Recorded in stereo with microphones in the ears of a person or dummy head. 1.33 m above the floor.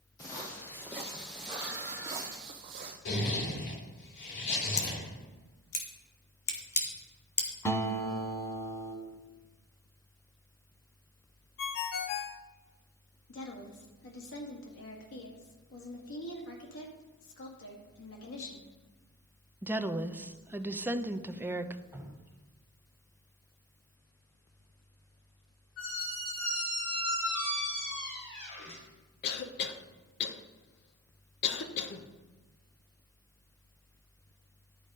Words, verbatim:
Daedalus, a descendant of Erechtheus, was an Athenian architect, sculptor, and mechanician. Daedalus, a descendant of Erech...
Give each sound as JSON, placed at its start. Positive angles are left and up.
{"t": 0.2, "sound": "footsteps", "side_deg": 20, "distance_m": 2.5}
{"t": 3.0, "sound": "a zipper", "side_deg": 60, "distance_m": 4.0}
{"t": 4.8, "sound": "scissors", "side_deg": 55, "distance_m": 1.7}
{"t": 7.7, "sound": "a guitar", "side_deg": 15, "distance_m": 1.9}
{"t": 11.6, "sound": "a ringtone", "side_deg": 65, "distance_m": 0.9}
{"t": 13.3, "sound": "a woman speaking", "side_deg": 70, "distance_m": 2.0}
{"t": 19.6, "sound": "a woman speaking", "side_deg": -10, "distance_m": 0.6}
{"t": 21.9, "sound": "dripping", "side_deg": -5, "distance_m": 1.2}
{"t": 25.8, "sound": "a squeak", "side_deg": 75, "distance_m": 4.5}
{"t": 29.2, "sound": "a cough", "side_deg": 60, "distance_m": 1.2}